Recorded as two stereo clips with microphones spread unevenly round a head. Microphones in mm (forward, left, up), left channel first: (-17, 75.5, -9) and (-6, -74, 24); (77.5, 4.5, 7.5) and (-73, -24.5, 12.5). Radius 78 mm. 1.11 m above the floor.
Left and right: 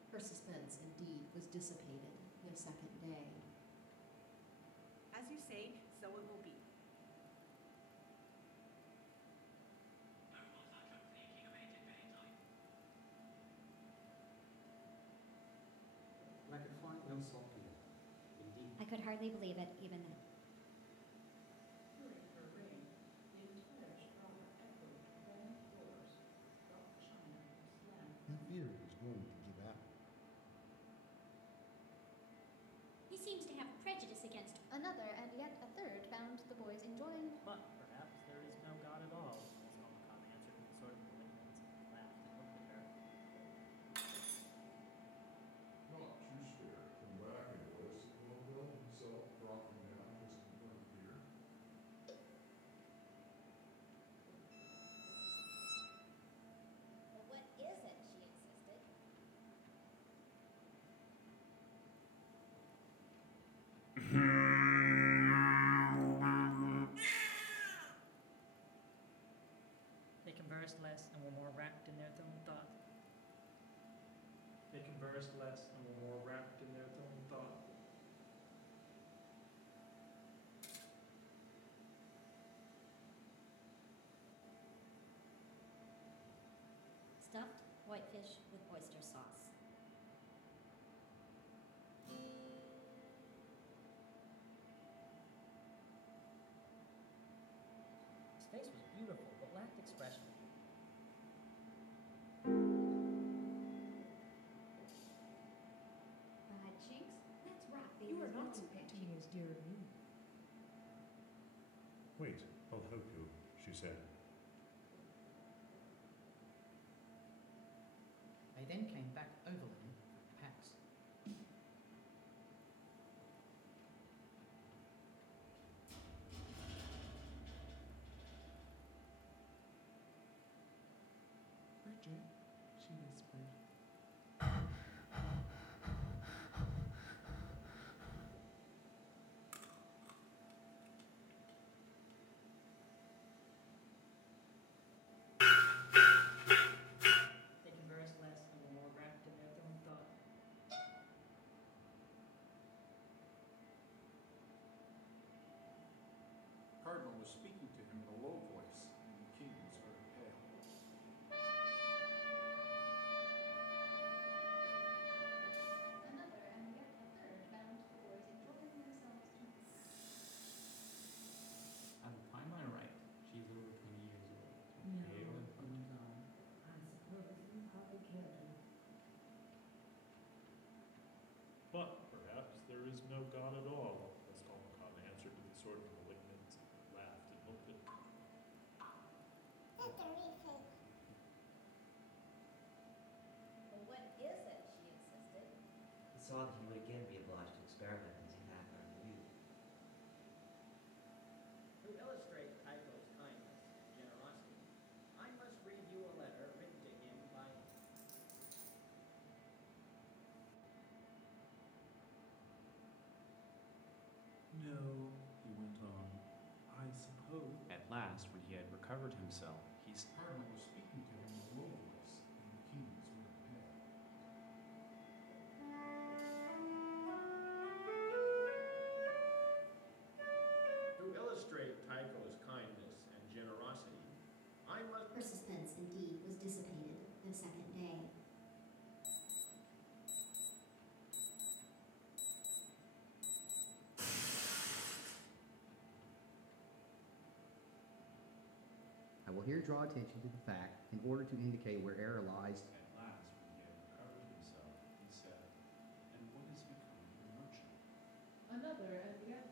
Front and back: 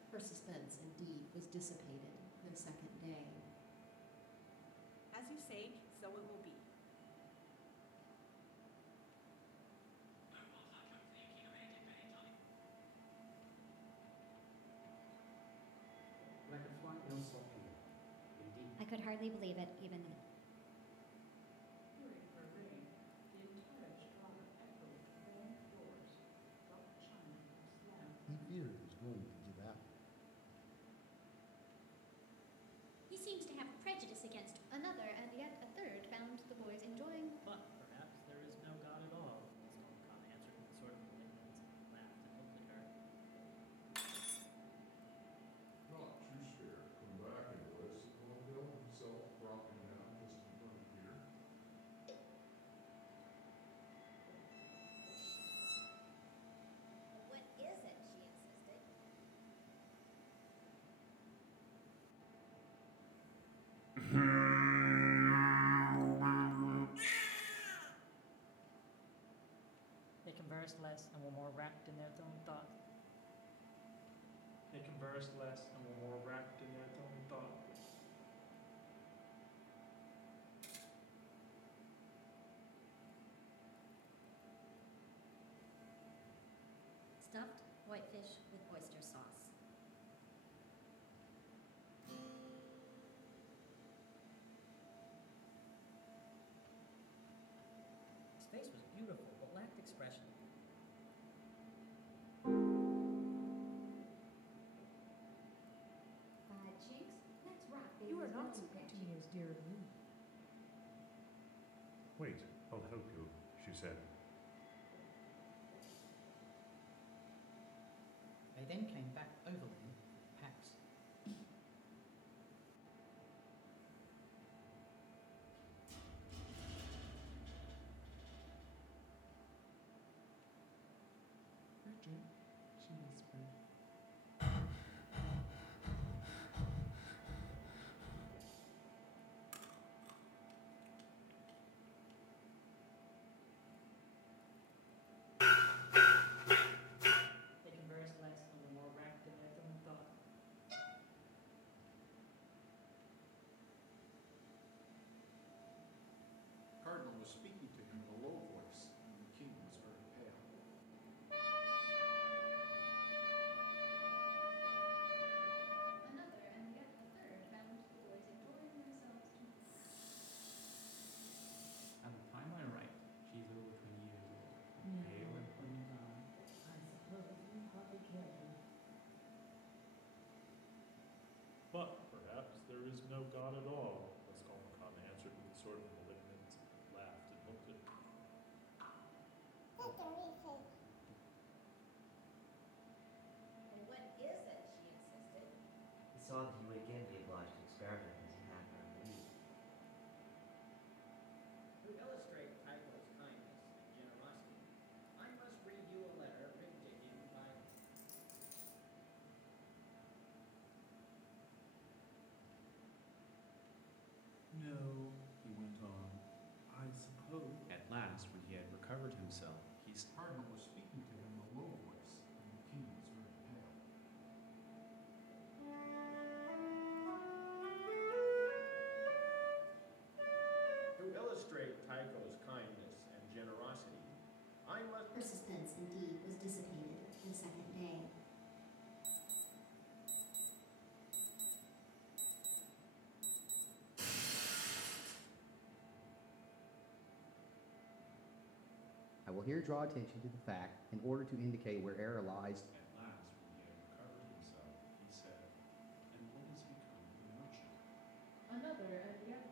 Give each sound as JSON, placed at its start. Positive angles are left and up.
{"t": 0.1, "sound": "a woman speaking", "azimuth_deg": -65, "distance_m": 1.3}
{"t": 5.1, "sound": "a woman speaking", "azimuth_deg": -45, "distance_m": 0.9}
{"t": 10.3, "sound": "whispering", "azimuth_deg": -45, "distance_m": 0.8}
{"t": 16.5, "sound": "a man speaking", "azimuth_deg": 165, "distance_m": 4.0}
{"t": 18.8, "sound": "a woman speaking", "azimuth_deg": -135, "distance_m": 0.6}
{"t": 21.9, "sound": "a woman speaking", "azimuth_deg": -100, "distance_m": 4.0}
{"t": 28.3, "sound": "a man speaking", "azimuth_deg": 65, "distance_m": 0.6}
{"t": 33.1, "sound": "a woman speaking", "azimuth_deg": -130, "distance_m": 1.2}
{"t": 34.7, "sound": "a woman speaking", "azimuth_deg": 150, "distance_m": 0.9}
{"t": 37.5, "sound": "a man speaking", "azimuth_deg": 165, "distance_m": 1.2}
{"t": 44.0, "sound": "cutlery clinking", "azimuth_deg": -75, "distance_m": 1.2}
{"t": 45.9, "sound": "a man speaking", "azimuth_deg": -75, "distance_m": 4.5}
{"t": 52.1, "sound": "a cowbell", "azimuth_deg": 25, "distance_m": 0.6}
{"t": 54.5, "sound": "a violin", "azimuth_deg": -65, "distance_m": 4.0}
{"t": 57.1, "sound": "a woman speaking", "azimuth_deg": -150, "distance_m": 1.1}
{"t": 64.0, "sound": "singing", "azimuth_deg": 130, "distance_m": 0.7}
{"t": 67.0, "sound": "a baby crying", "azimuth_deg": -40, "distance_m": 1.0}
{"t": 70.2, "sound": "a man speaking", "azimuth_deg": -55, "distance_m": 0.7}
{"t": 74.7, "sound": "a man speaking", "azimuth_deg": -75, "distance_m": 2.5}
{"t": 80.6, "sound": "a camera shutter", "azimuth_deg": 165, "distance_m": 3.0}
{"t": 87.2, "sound": "a woman speaking", "azimuth_deg": -140, "distance_m": 1.1}
{"t": 92.0, "sound": "a guitar", "azimuth_deg": -135, "distance_m": 1.9}
{"t": 98.4, "sound": "a man speaking", "azimuth_deg": -20, "distance_m": 0.9}
{"t": 102.4, "sound": "a piano", "azimuth_deg": 140, "distance_m": 1.5}
{"t": 106.5, "sound": "a woman speaking", "azimuth_deg": 125, "distance_m": 1.5}
{"t": 108.1, "sound": "a woman speaking", "azimuth_deg": 115, "distance_m": 1.1}
{"t": 112.2, "sound": "a man speaking", "azimuth_deg": 110, "distance_m": 1.0}
{"t": 118.5, "sound": "a man speaking", "azimuth_deg": -115, "distance_m": 1.2}
{"t": 121.2, "sound": "a snare drum", "azimuth_deg": -50, "distance_m": 0.7}
{"t": 125.3, "sound": "a rattle", "azimuth_deg": -165, "distance_m": 3.5}
{"t": 131.8, "sound": "a woman speaking", "azimuth_deg": 180, "distance_m": 1.0}
{"t": 134.4, "sound": "breathing", "azimuth_deg": 30, "distance_m": 0.8}
{"t": 139.5, "sound": "chewing", "azimuth_deg": -145, "distance_m": 1.0}
{"t": 145.4, "sound": "hammering", "azimuth_deg": 80, "distance_m": 0.5}
{"t": 147.6, "sound": "a man speaking", "azimuth_deg": 130, "distance_m": 3.0}
{"t": 150.7, "sound": "a violin", "azimuth_deg": -145, "distance_m": 2.0}
{"t": 156.8, "sound": "a man speaking", "azimuth_deg": -165, "distance_m": 2.0}
{"t": 161.3, "sound": "a trumpet", "azimuth_deg": 155, "distance_m": 1.1}
{"t": 166.0, "sound": "a woman speaking", "azimuth_deg": -155, "distance_m": 2.0}
{"t": 169.6, "sound": "a running tap", "azimuth_deg": -45, "distance_m": 3.0}
{"t": 172.0, "sound": "a man speaking", "azimuth_deg": 150, "distance_m": 2.5}
{"t": 174.8, "sound": "a man speaking", "azimuth_deg": -95, "distance_m": 1.3}
{"t": 181.7, "sound": "a man speaking", "azimuth_deg": 135, "distance_m": 1.2}
{"t": 187.9, "sound": "dripping", "azimuth_deg": -170, "distance_m": 4.0}
{"t": 189.8, "sound": "a child speaking", "azimuth_deg": 85, "distance_m": 0.9}
{"t": 193.7, "sound": "a woman speaking", "azimuth_deg": -165, "distance_m": 3.0}
{"t": 196.1, "sound": "a man speaking", "azimuth_deg": 140, "distance_m": 2.0}
{"t": 201.8, "sound": "a man speaking", "azimuth_deg": 170, "distance_m": 1.3}
{"t": 207.7, "sound": "a dropped coin", "azimuth_deg": -35, "distance_m": 2.5}
{"t": 214.5, "sound": "a man speaking", "azimuth_deg": -70, "distance_m": 1.5}
{"t": 217.7, "sound": "a man speaking", "azimuth_deg": 180, "distance_m": 0.9}
{"t": 220.1, "sound": "a man speaking", "azimuth_deg": 130, "distance_m": 3.5}
{"t": 225.6, "sound": "a flute", "azimuth_deg": -105, "distance_m": 4.5}
{"t": 231.0, "sound": "a man speaking", "azimuth_deg": -95, "distance_m": 1.7}
{"t": 235.1, "sound": "a woman speaking", "azimuth_deg": -45, "distance_m": 4.0}
{"t": 239.0, "sound": "an alarm", "azimuth_deg": 180, "distance_m": 2.5}
{"t": 244.0, "sound": "breaking glass", "azimuth_deg": -150, "distance_m": 1.7}
{"t": 249.3, "sound": "a man speaking", "azimuth_deg": -80, "distance_m": 0.5}
{"t": 252.7, "sound": "a man speaking", "azimuth_deg": -120, "distance_m": 2.5}
{"t": 258.5, "sound": "a woman speaking", "azimuth_deg": -125, "distance_m": 1.3}